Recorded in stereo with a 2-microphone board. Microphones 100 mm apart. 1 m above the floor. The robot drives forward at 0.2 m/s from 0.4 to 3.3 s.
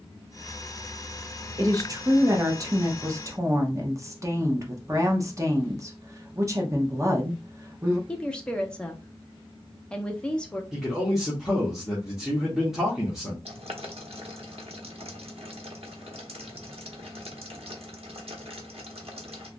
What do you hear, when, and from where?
1.6 s a woman speaking: 35° right (ahead or behind), 0.8 m; by 8.0 s 30° right (ahead or behind), 0.9 m
8.1 s a woman speaking: 10° left (ahead or behind), 0.8 m
10.7 s a man speaking: 5° right (ahead or behind), 1.2 m
13.4 s boiling: 70° right (ahead or behind), 0.9 m